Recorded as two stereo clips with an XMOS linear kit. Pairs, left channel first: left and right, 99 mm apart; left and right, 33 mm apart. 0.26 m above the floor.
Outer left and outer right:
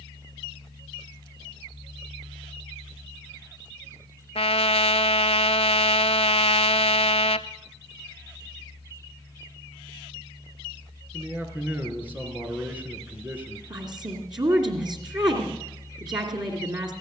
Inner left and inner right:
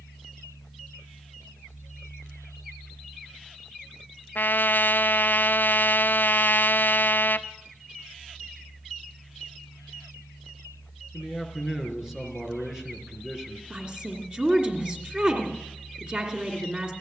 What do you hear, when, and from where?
4.3 s a trumpet: 85° left, 0.7 m
11.1 s a man speaking: 15° right (ahead or behind), 4.5 m
13.7 s a woman speaking: 50° right (ahead or behind), 2.5 m